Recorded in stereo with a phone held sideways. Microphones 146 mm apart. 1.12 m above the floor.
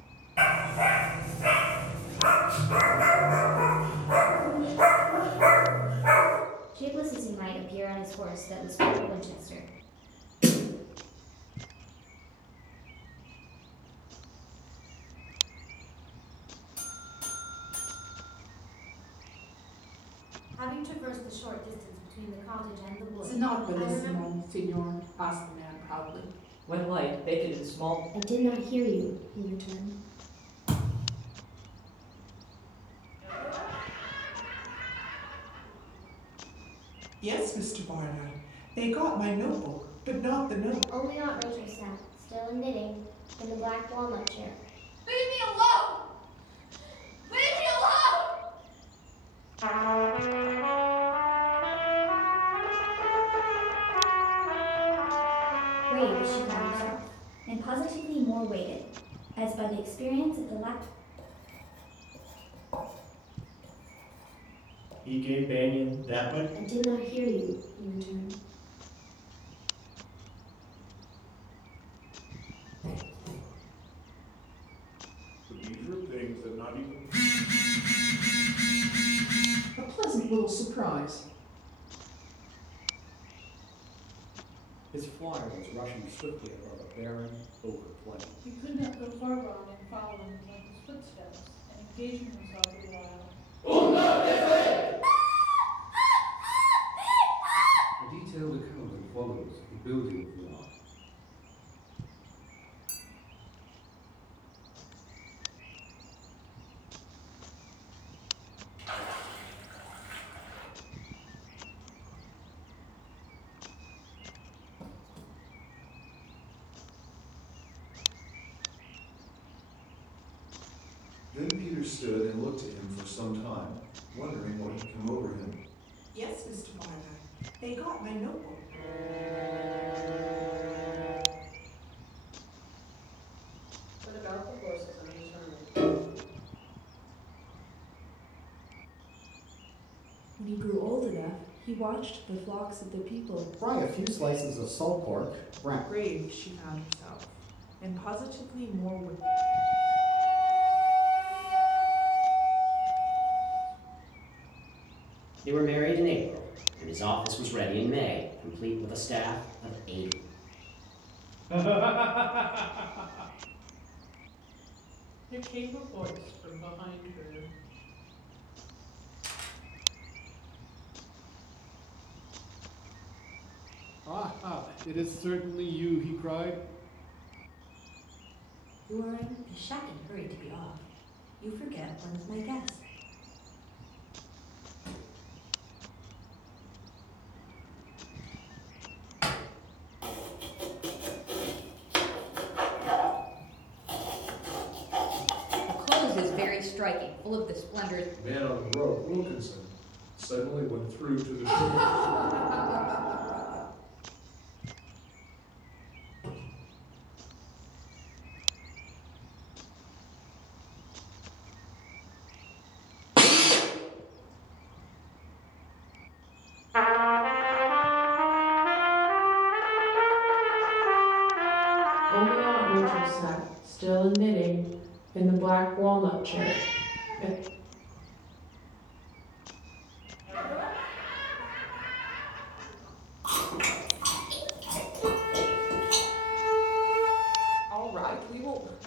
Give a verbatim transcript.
Jake listens he might appear on his horse that was Fort Winchester. Having traversed the short distance between the cottage and the wood... It's not bellissimo, Signor, asked the man proudly. When light, bacon and small... I did not hear you, he returned. Yes, Mister Barnard. They got my notebook, but not the note. Only Aunt Rachel sat, still and knitting, in the black walnut chair. Leave me alone! Leave me alone! Brave, she found herself, and positively more weighted, as by the experience of the last. He gave Banyan that much? I did not hear you, he returned. But these are things that not even... A pleasant little surprise. His flyer was rushing swiftly above a barren, over plain. He could not go far wrong in following his footsteps and engaging himself a while. A detailed account follows the building of the ark. Then Peter stood and looked at him for some time, wondering what had come over him. Yes, Mister Barnard. They got my notebook. What about the horses on the return? When he grew old enough, he watched the flocks of the people. Fry a few slices of salt pork. Right. Brave, she found herself, and positively more wicked. They were married in April, and his office was ready in May, complete with a staff of eighty. There came a voice from behind her. Ah, ah, it is certainly you, he cried. You are in a shocking hurry to be off. You forget one of my guests. Striking, full of the splendors. The man on the rope, Wilkinson, suddenly went through to the shore. Only Aunt Rachel sat, still and knitting, in the black walnut chair. And all right, we will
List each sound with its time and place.
0.4 s a dog barking: 55° right (ahead or behind), 1.5 m
6.7 s a woman speaking: 65° right (ahead or behind), 1.2 m
8.8 s hammering: 65° right (ahead or behind), 1.4 m
10.4 s a snare drum: 65° right (ahead or behind), 1.0 m
16.8 s a buzzer: 70° right (ahead or behind), 1.5 m
20.6 s a woman speaking: 25° right (ahead or behind), 1.0 m
23.2 s a woman speaking: 30° right (ahead or behind), 1.1 m
26.7 s a man speaking: 60° right (ahead or behind), 1.3 m
28.1 s a woman speaking: 60° right (ahead or behind), 0.9 m
30.7 s a thud: 35° right (ahead or behind), 1.3 m
33.2 s laughter: 60° right (ahead or behind), 1.2 m
37.2 s a woman speaking: 50° right (ahead or behind), 0.9 m
40.9 s a woman speaking: 80° right, 1.4 m
45.1 s a shout: 65° right (ahead or behind), 1.5 m
49.6 s a trumpet: 35° left (ahead or behind), 0.7 m
55.9 s a woman speaking: 55° right (ahead or behind), 1.0 m
60.8 s writing: 40° left (ahead or behind), 0.8 m
65.0 s a man speaking: 40° right (ahead or behind), 1.4 m
66.5 s a woman speaking: 45° right (ahead or behind), 1.8 m
72.8 s a squeak: 35° right (ahead or behind), 2.0 m
75.5 s a man speaking: 30° right (ahead or behind), 1.8 m
77.0 s a phone buzzing: 20° left (ahead or behind), 0.7 m
79.8 s a woman speaking: 70° right (ahead or behind), 0.7 m
84.9 s a man speaking: 55° right (ahead or behind), 0.8 m
88.4 s a woman speaking: 40° left (ahead or behind), 0.7 m
93.6 s a shout: 25° left (ahead or behind), 0.6 m
95.0 s a scream: 10° right (ahead or behind), 1.0 m
98.0 s a man speaking: 25° right (ahead or behind), 1.0 m
102.9 s a clink: 40° right (ahead or behind), 0.9 m
108.8 s a splash: 20° right (ahead or behind), 1.2 m
114.8 s a squeak: 5° right (ahead or behind), 0.5 m
121.3 s a man speaking: 45° right (ahead or behind), 1.8 m
126.1 s a woman speaking: 65° right (ahead or behind), 2.0 m
128.7 s a violin: 75° right (ahead or behind), 1.8 m
134.1 s a woman speaking: 45° right (ahead or behind), 1.9 m
135.8 s a piano: 75° right (ahead or behind), 1.1 m
140.4 s a woman speaking: 55° right (ahead or behind), 0.7 m
143.6 s a man speaking: 30° right (ahead or behind), 0.7 m
145.9 s a woman speaking: 10° left (ahead or behind), 0.6 m
149.2 s a flute: 35° left (ahead or behind), 0.8 m
155.4 s a man speaking: 70° right (ahead or behind), 1.1 m
161.5 s laughter: 55° right (ahead or behind), 1.0 m
165.3 s a woman speaking: 30° right (ahead or behind), 1.6 m
169.2 s a camera shutter: 75° right (ahead or behind), 0.6 m
174.1 s a man speaking: 10° right (ahead or behind), 0.5 m
178.9 s a woman speaking: 75° right (ahead or behind), 1.8 m
184.8 s a drawer: 15° left (ahead or behind), 0.8 m
190.0 s chopping: 10° right (ahead or behind), 0.5 m
195.7 s a woman speaking: 70° right (ahead or behind), 0.6 m
198.2 s a man speaking: 45° right (ahead or behind), 1.3 m
201.4 s laughter: 70° right (ahead or behind), 1.1 m
206.2 s a cupboard door: 60° left (ahead or behind), 0.7 m
213.2 s a drill: 35° right (ahead or behind), 0.6 m
216.7 s a trumpet: 10° right (ahead or behind), 0.6 m
222.1 s a woman speaking: 20° right (ahead or behind), 1.0 m
226.3 s a cat meowing: 40° right (ahead or behind), 1.1 m
230.3 s laughter: 75° right (ahead or behind), 1.3 m
233.2 s chewing: 60° right (ahead or behind), 1.3 m
235.0 s a flute: 35° right (ahead or behind), 0.6 m
237.7 s a woman speaking: 30° left (ahead or behind), 0.6 m